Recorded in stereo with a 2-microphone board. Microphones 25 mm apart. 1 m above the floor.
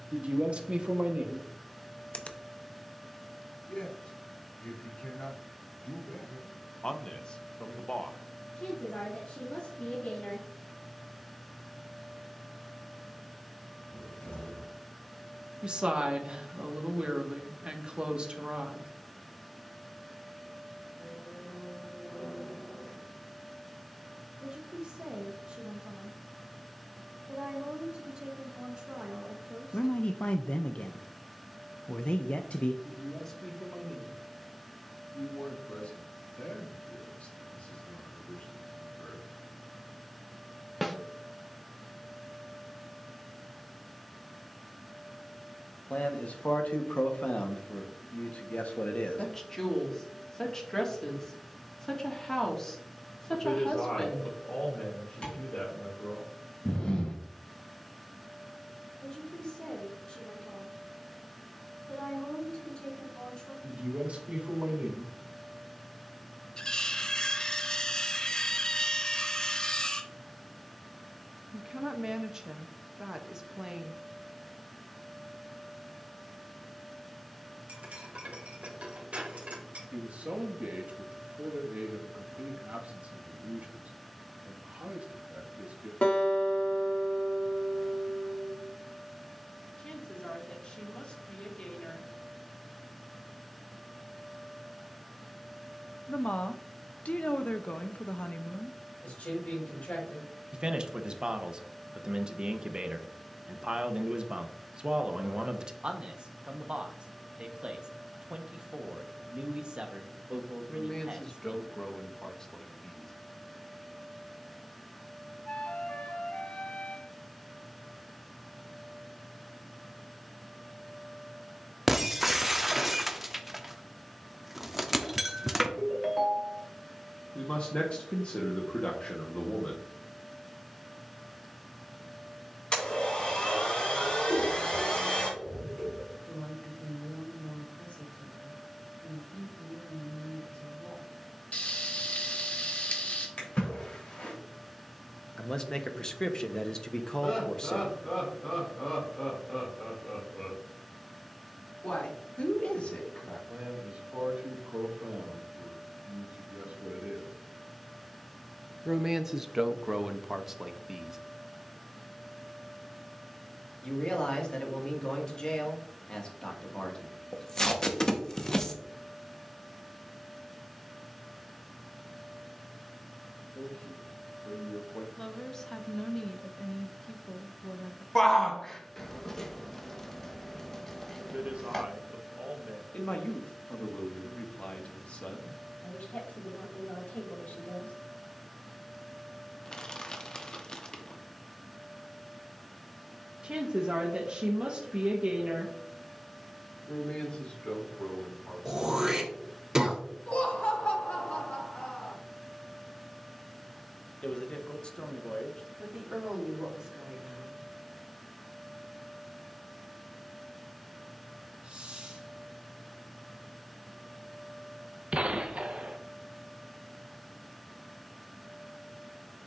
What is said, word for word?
Did you ask me for my name? Yes, if you cannot do better. On this, from the bar. Chances are that she must be a gainer. She sighed a little wearily and closed her eye. Would you please say, she went on, that I am ordered to be taken on trial at first? Where might he find them again? Were they yet to be... Did you ask me for my name? You weren't present. And, yes, this is not originally confirmed. Plan is far too profound for you to guess what it is. Such jewels, such dresses, such a house, such a husband. Of all men should do that, my girl. Would you please say, she went on, that I am ordered to be taken on trial? Did you ask me for my name? You cannot manage him, that is plain. He was so engaged with the further aid of a complete absence of illusions that the highest effect was different. Chances are that she must be a gainer. Mamma, do you know where they're going for the honeymoon? Has Chin been contracted? He finished with his bottles, put them into the incubator, and piled into his bunk, swallowing one of the... T On this, from the box, they placed twenty-four newly severed vocal romances don't grow in parks like these. We must next consider the production of the woman. The light became more and more oppressive to her, and the heat wearing away as I walked. I must make a prescription that is to be called for soon. Why, who is it? That plan is far too profound for you to guess what it is. Romances don't grow in parks like these. You realize that it will mean going to jail? Asked Doctor Barton. Thank you, but you were quite... Lovers have no need of any people whatever. Fuck! Good as I, of all men. In my youth, Father William replied to his son. I wish Pepsi would not leave our table as she does. Chances are that she must be a gainer. Romances don't grow in parks. It was a difficult, stormy voyage. But the Earl knew what was going on.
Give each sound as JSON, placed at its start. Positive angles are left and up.
{"t": 0.1, "sound": "a man speaking", "side_deg": -55, "distance_m": 1.2}
{"t": 2.1, "sound": "a finger snap", "side_deg": 55, "distance_m": 0.7}
{"t": 3.6, "sound": "a man speaking", "side_deg": 50, "distance_m": 3.0}
{"t": 6.8, "sound": "a man speaking", "side_deg": 30, "distance_m": 0.8}
{"t": 8.6, "sound": "a woman speaking", "side_deg": 80, "distance_m": 2.5}
{"t": 13.9, "sound": "a cupboard door", "side_deg": 80, "distance_m": 3.5}
{"t": 15.6, "sound": "a woman speaking", "side_deg": -45, "distance_m": 1.5}
{"t": 21.0, "sound": "a squeak", "side_deg": 70, "distance_m": 4.0}
{"t": 24.4, "sound": "a woman speaking", "side_deg": -40, "distance_m": 0.9}
{"t": 29.7, "sound": "a man speaking", "side_deg": 60, "distance_m": 0.5}
{"t": 32.8, "sound": "a man speaking", "side_deg": 15, "distance_m": 1.7}
{"t": 35.1, "sound": "a man speaking", "side_deg": 65, "distance_m": 2.0}
{"t": 40.8, "sound": "a snare drum", "side_deg": 5, "distance_m": 0.8}
{"t": 45.9, "sound": "a man speaking", "side_deg": 70, "distance_m": 1.1}
{"t": 49.2, "sound": "a woman speaking", "side_deg": 20, "distance_m": 1.9}
{"t": 53.3, "sound": "a man speaking", "side_deg": 65, "distance_m": 2.5}
{"t": 55.2, "sound": "tapping", "side_deg": 60, "distance_m": 4.5}
{"t": 56.6, "sound": "breathing", "side_deg": 40, "distance_m": 1.0}
{"t": 59.0, "sound": "a woman speaking", "side_deg": 40, "distance_m": 3.0}
{"t": 63.6, "sound": "a man speaking", "side_deg": -65, "distance_m": 2.5}
{"t": 66.6, "sound": "cutlery clinking", "side_deg": 30, "distance_m": 0.6}
{"t": 71.5, "sound": "a woman speaking", "side_deg": -20, "distance_m": 0.7}
{"t": 77.7, "sound": "cutlery clinking", "side_deg": -65, "distance_m": 1.8}
{"t": 79.9, "sound": "a man speaking", "side_deg": -70, "distance_m": 1.5}
{"t": 86.0, "sound": "a guitar", "side_deg": 65, "distance_m": 2.0}
{"t": 89.8, "sound": "a woman speaking", "side_deg": 40, "distance_m": 2.0}
{"t": 96.1, "sound": "a woman speaking", "side_deg": 60, "distance_m": 0.6}
{"t": 99.0, "sound": "a man speaking", "side_deg": 85, "distance_m": 4.5}
{"t": 100.5, "sound": "a man speaking", "side_deg": -35, "distance_m": 0.8}
{"t": 105.8, "sound": "a man speaking", "side_deg": -45, "distance_m": 1.0}
{"t": 110.7, "sound": "a man speaking", "side_deg": 20, "distance_m": 1.2}
{"t": 115.5, "sound": "a flute", "side_deg": 60, "distance_m": 0.5}
{"t": 121.9, "sound": "breaking glass", "side_deg": -10, "distance_m": 0.7}
{"t": 125.8, "sound": "a ringtone", "side_deg": 0, "distance_m": 1.2}
{"t": 127.3, "sound": "a man speaking", "side_deg": 50, "distance_m": 1.2}
{"t": 132.7, "sound": "a blender", "side_deg": 45, "distance_m": 4.0}
{"t": 134.3, "sound": "scissors", "side_deg": 55, "distance_m": 4.5}
{"t": 136.3, "sound": "a woman speaking", "side_deg": 55, "distance_m": 4.5}
{"t": 141.5, "sound": "frying", "side_deg": 65, "distance_m": 1.2}
{"t": 143.4, "sound": "a splash", "side_deg": 60, "distance_m": 3.5}
{"t": 145.4, "sound": "a man speaking", "side_deg": 25, "distance_m": 0.9}
{"t": 147.2, "sound": "laughter", "side_deg": 20, "distance_m": 3.0}
{"t": 151.8, "sound": "a woman speaking", "side_deg": 60, "distance_m": 2.5}
{"t": 153.5, "sound": "a man speaking", "side_deg": -70, "distance_m": 1.8}
{"t": 158.8, "sound": "a man speaking", "side_deg": -15, "distance_m": 0.7}
{"t": 163.8, "sound": "a man speaking", "side_deg": 35, "distance_m": 1.9}
{"t": 167.3, "sound": "tape being pulled", "side_deg": 20, "distance_m": 1.0}
{"t": 173.6, "sound": "a man speaking", "side_deg": 65, "distance_m": 1.5}
{"t": 175.2, "sound": "a woman speaking", "side_deg": 15, "distance_m": 0.8}
{"t": 178.2, "sound": "a shout", "side_deg": 15, "distance_m": 1.0}
{"t": 181.2, "sound": "a man speaking", "side_deg": -55, "distance_m": 1.2}
{"t": 182.9, "sound": "a man speaking", "side_deg": 60, "distance_m": 1.5}
{"t": 185.8, "sound": "a woman speaking", "side_deg": 80, "distance_m": 2.0}
{"t": 189.7, "sound": "crushing", "side_deg": 30, "distance_m": 0.9}
{"t": 193.4, "sound": "a woman speaking", "side_deg": -45, "distance_m": 1.0}
{"t": 196.9, "sound": "a man speaking", "side_deg": 45, "distance_m": 3.0}
{"t": 198.7, "sound": "throat clearing", "side_deg": -25, "distance_m": 3.5}
{"t": 200.3, "sound": "laughter", "side_deg": 60, "distance_m": 3.0}
{"t": 204.2, "sound": "a man speaking", "side_deg": 35, "distance_m": 0.8}
{"t": 205.8, "sound": "a woman speaking", "side_deg": -35, "distance_m": 2.5}
{"t": 211.6, "sound": "a hiss", "side_deg": -45, "distance_m": 3.0}
{"t": 215.1, "sound": "a gunshot", "side_deg": -55, "distance_m": 0.9}